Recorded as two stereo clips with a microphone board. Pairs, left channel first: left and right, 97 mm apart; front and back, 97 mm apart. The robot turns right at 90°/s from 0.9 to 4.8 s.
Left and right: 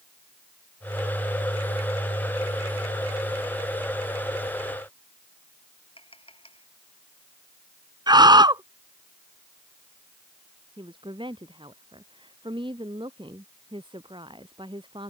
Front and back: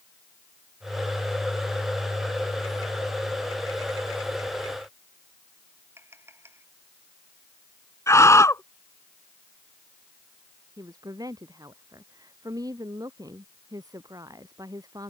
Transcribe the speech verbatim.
He was prevented, however, from even looking his surprise by his father.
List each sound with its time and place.
6.0 s tapping: 115° left
8.1 s a scream: 55° right
10.8 s a woman speaking: 125° right